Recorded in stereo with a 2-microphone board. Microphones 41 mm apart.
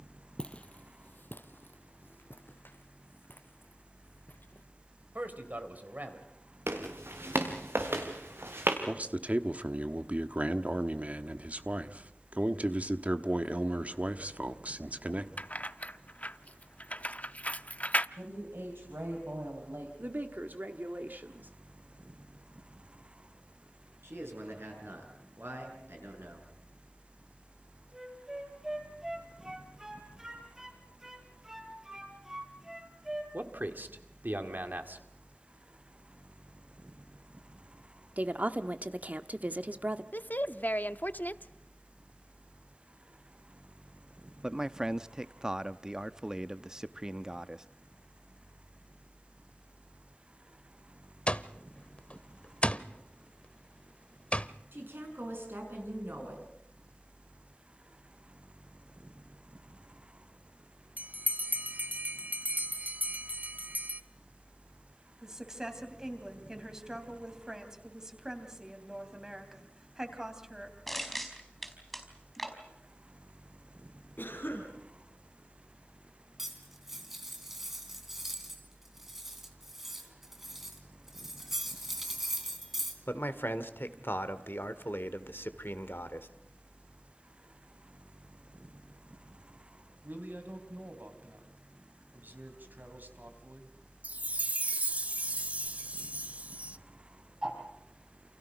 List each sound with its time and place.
0.4 s footsteps: 25° left (ahead or behind), 0.8 m; by 4.7 s 55° left (ahead or behind), 3.5 m
5.2 s a man speaking: 40° right (ahead or behind), 3 m
6.7 s footsteps: 80° right, 4 m; by 8.8 s 70° right (ahead or behind), 4.5 m
8.9 s a man speaking: 35° right (ahead or behind), 1.2 m
15.4 s keys jangling: 35° left (ahead or behind), 0.6 m
18.2 s a woman speaking: 75° right (ahead or behind), 4 m
20.0 s a woman speaking: 50° right (ahead or behind), 1.5 m
24.0 s a man speaking: 80° right, 8 m
27.9 s a flute: 15° right (ahead or behind), 5 m
33.3 s a man speaking: 55° right (ahead or behind), 2 m
38.2 s a woman speaking: 40° right (ahead or behind), 1.1 m
40.1 s a woman speaking: 50° left (ahead or behind), 0.9 m
44.4 s a man speaking: 15° right (ahead or behind), 0.5 m
51.3 s an alarm clock: 35° left (ahead or behind), 0.7 m
54.7 s a woman speaking: 60° right (ahead or behind), 8 m
61.0 s a bell: 45° right (ahead or behind), 1.2 m
65.2 s a woman speaking: 15° right (ahead or behind), 3.5 m
70.9 s crushing: centre (ahead or behind), 4.5 m
74.2 s a cough: 60° left (ahead or behind), 6 m
76.4 s cutlery clinking: 5° right (ahead or behind), 3 m
83.1 s a man speaking: 65° left (ahead or behind), 1.8 m
90.0 s a man speaking: 50° right (ahead or behind), 3.5 m
94.0 s a chime: 35° right (ahead or behind), 0.6 m
97.4 s ticking: 25° right (ahead or behind), 6.5 m